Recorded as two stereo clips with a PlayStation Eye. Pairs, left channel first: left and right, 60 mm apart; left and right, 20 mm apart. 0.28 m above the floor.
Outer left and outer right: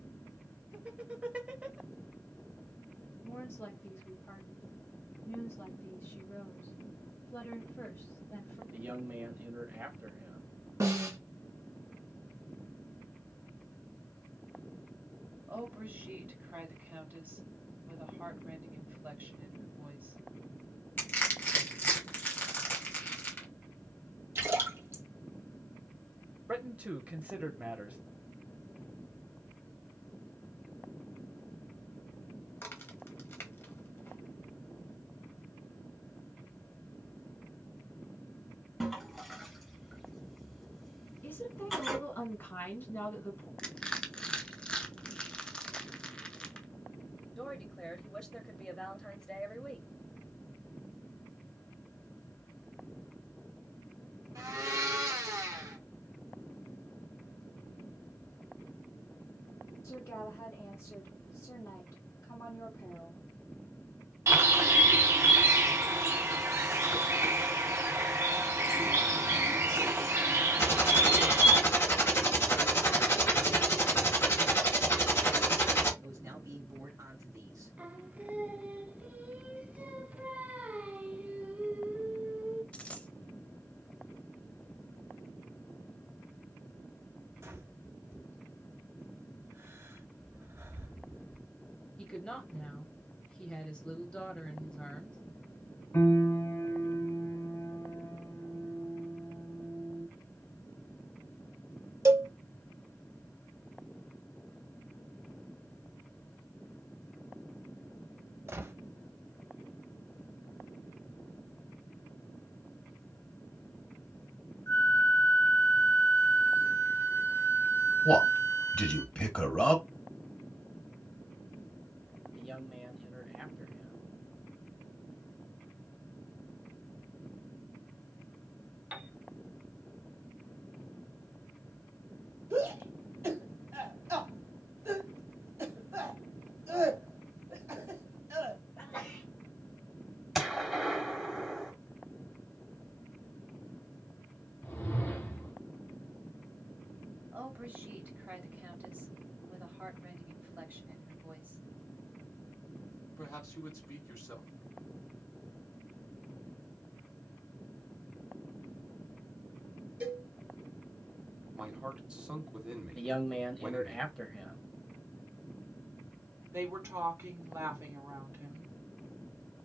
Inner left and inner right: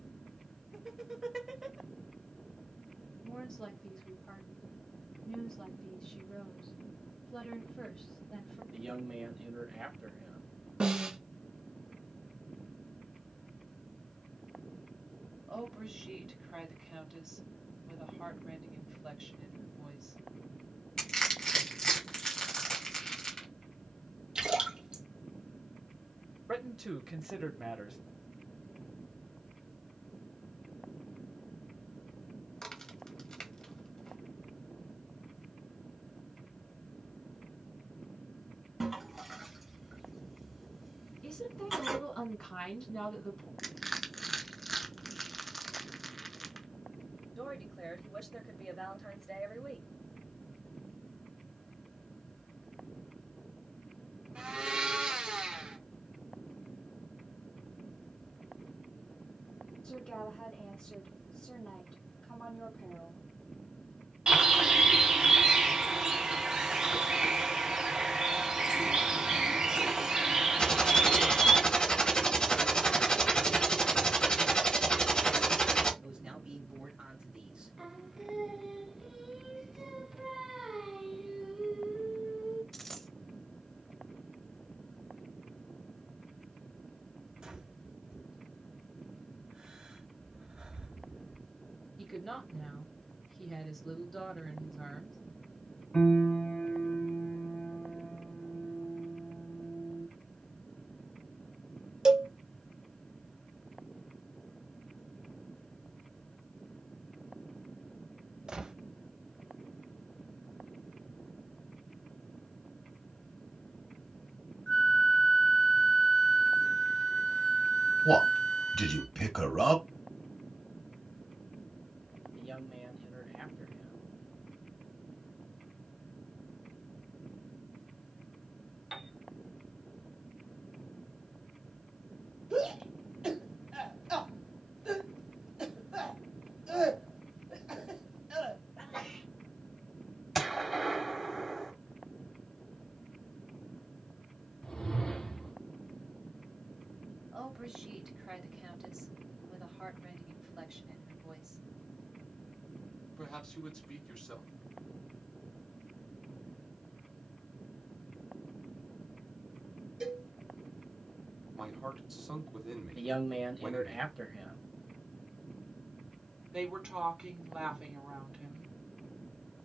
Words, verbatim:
Words like these we pardoned. News like these she rose, fluttered first, then first. The young man entered after him. "Oh, Brigitte," cried the Countess, with a heart-rending inflection in her voice. Breton, too, considered matters. Isn't that a little unkind now that the... Dory declared he wished there could be a Valentine's Day every week. Sir Galahad answered, "Sir Knight, come on your peril." Who is now being bored onto these. I've got a feast of pride. He could not now. He had his little daughter in his arms. What? Did you pick her up? The young man entered after him. "Oh, Brigitte," cried the Countess, with a heart-rending inflection in her voice. "Perhaps you would speak yourself." My heart sunk within me. The young man entered after him. They were talking, laughing around him.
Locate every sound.
0.7 s laughter: 20° right (ahead or behind), 0.9 m
3.2 s a woman speaking: 40° left (ahead or behind), 1.5 m
8.7 s a man speaking: 30° right (ahead or behind), 1.2 m
10.8 s a snare drum: 55° right (ahead or behind), 1.2 m
15.5 s a woman speaking: 30° right (ahead or behind), 1.6 m
21.0 s crushing: 35° left (ahead or behind), 1.6 m
24.4 s a splash: 45° right (ahead or behind), 1.8 m
26.5 s a man speaking: 25° right (ahead or behind), 1.0 m
32.5 s a crack: 40° left (ahead or behind), 0.8 m
38.8 s a toilet flushing: centre (ahead or behind), 1.1 m
41.2 s a woman speaking: 40° left (ahead or behind), 1.9 m
43.6 s crushing: 15° left (ahead or behind), 0.7 m
47.4 s a woman speaking: 10° left (ahead or behind), 0.9 m
54.4 s a blender: 70° right (ahead or behind), 1.6 m
59.8 s a woman speaking: 55° left (ahead or behind), 2 m
64.3 s a bird: 45° right (ahead or behind), 2.5 m
70.6 s typing on a keyboard: 55° left (ahead or behind), 2.5 m
76.0 s a man speaking: 65° right (ahead or behind), 2.5 m
77.8 s singing: 25° right (ahead or behind), 0.6 m
82.7 s a dropped coin: 20° left (ahead or behind), 0.5 m
87.4 s breathing: 50° right (ahead or behind), 2.5 m
92.0 s a woman speaking: 15° left (ahead or behind), 1.1 m
95.9 s a piano: 50° left (ahead or behind), 2.5 m
102.0 s a cowbell: 45° right (ahead or behind), 0.6 m
108.5 s a gunshot: 45° right (ahead or behind), 0.5 m
114.7 s a flute: 40° left (ahead or behind), 0.7 m
118.0 s a man speaking: 20° left (ahead or behind), 1.5 m
122.3 s a man speaking: centre (ahead or behind), 1.0 m
128.9 s a piano: 20° right (ahead or behind), 0.9 m
132.5 s a shout: 50° right (ahead or behind), 2.0 m
138.8 s a sneeze: 40° left (ahead or behind), 1.5 m
140.3 s a gunshot: centre (ahead or behind), 1.6 m
144.6 s a whoosh: 45° left (ahead or behind), 1.1 m
147.3 s a woman speaking: 30° right (ahead or behind), 1.7 m
153.2 s a man speaking: 60° left (ahead or behind), 2.5 m
160.0 s a cowbell: 25° right (ahead or behind), 2 m
161.6 s a man speaking: 15° right (ahead or behind), 1.0 m
162.9 s a man speaking: 10° left (ahead or behind), 1.0 m
166.5 s a woman speaking: 50° right (ahead or behind), 2 m